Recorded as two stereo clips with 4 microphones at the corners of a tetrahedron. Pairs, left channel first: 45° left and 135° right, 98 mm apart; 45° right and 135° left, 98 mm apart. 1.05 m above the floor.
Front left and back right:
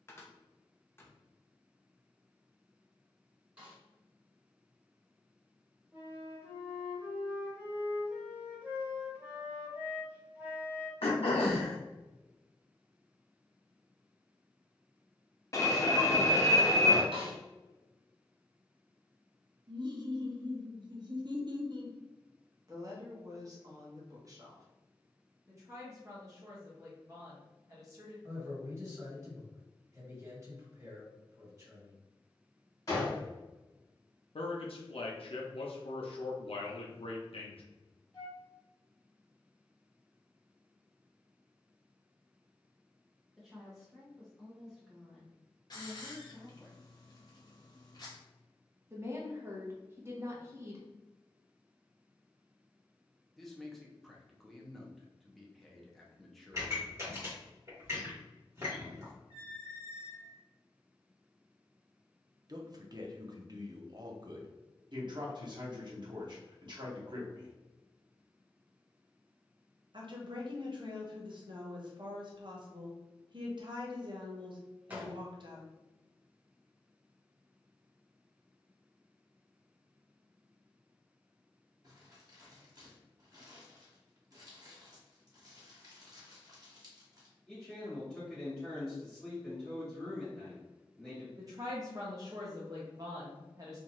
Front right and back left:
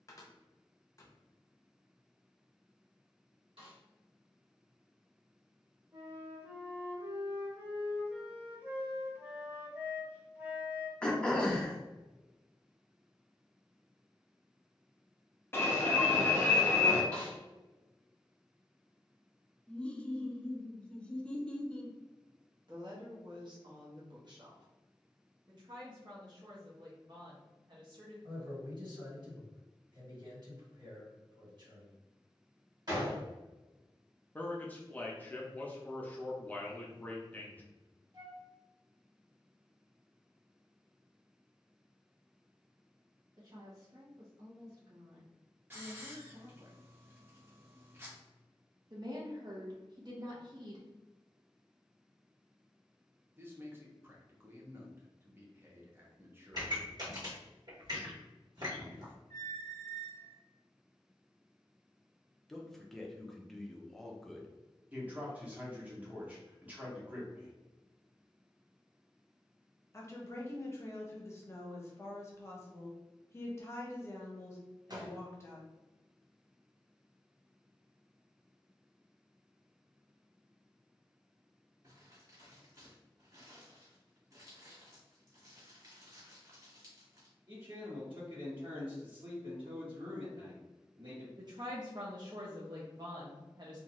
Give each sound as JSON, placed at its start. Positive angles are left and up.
{"t": 0.1, "sound": "a cupboard door", "azimuth_deg": -10, "distance_m": 0.6}
{"t": 3.6, "sound": "a snare drum", "azimuth_deg": 150, "distance_m": 1.3}
{"t": 5.9, "sound": "a flute", "azimuth_deg": 180, "distance_m": 0.8}
{"t": 11.0, "sound": "throat clearing", "azimuth_deg": 35, "distance_m": 0.7}
{"t": 15.5, "sound": "an alarm", "azimuth_deg": 10, "distance_m": 0.6}
{"t": 17.1, "sound": "a snare drum", "azimuth_deg": -120, "distance_m": 1.1}
{"t": 19.7, "sound": "laughter", "azimuth_deg": -120, "distance_m": 0.6}
{"t": 22.7, "sound": "a woman speaking", "azimuth_deg": 175, "distance_m": 0.9}
{"t": 25.5, "sound": "a woman speaking", "azimuth_deg": 170, "distance_m": 1.0}
{"t": 28.2, "sound": "a man speaking", "azimuth_deg": 170, "distance_m": 1.8}
{"t": 32.9, "sound": "a gunshot", "azimuth_deg": 100, "distance_m": 1.6}
{"t": 34.4, "sound": "a man speaking", "azimuth_deg": 30, "distance_m": 0.5}
{"t": 38.1, "sound": "a flute", "azimuth_deg": 95, "distance_m": 1.5}
{"t": 43.4, "sound": "a woman speaking", "azimuth_deg": 140, "distance_m": 0.9}
{"t": 45.7, "sound": "a hiss", "azimuth_deg": 75, "distance_m": 0.8}
{"t": 48.9, "sound": "a woman speaking", "azimuth_deg": 165, "distance_m": 0.8}
{"t": 53.4, "sound": "a man speaking", "azimuth_deg": 130, "distance_m": 0.6}
{"t": 56.5, "sound": "a pop", "azimuth_deg": 170, "distance_m": 1.5}
{"t": 59.3, "sound": "a squeak", "azimuth_deg": 5, "distance_m": 1.1}
{"t": 62.5, "sound": "a man speaking", "azimuth_deg": -130, "distance_m": 0.5}
{"t": 64.9, "sound": "a man speaking", "azimuth_deg": -155, "distance_m": 1.0}
{"t": 69.9, "sound": "a woman speaking", "azimuth_deg": -105, "distance_m": 0.8}
{"t": 74.9, "sound": "a gunshot", "azimuth_deg": 155, "distance_m": 0.7}
{"t": 81.8, "sound": "crumpling", "azimuth_deg": -175, "distance_m": 1.5}
{"t": 87.5, "sound": "a man speaking", "azimuth_deg": 130, "distance_m": 1.4}
{"t": 91.4, "sound": "a woman speaking", "azimuth_deg": 175, "distance_m": 0.5}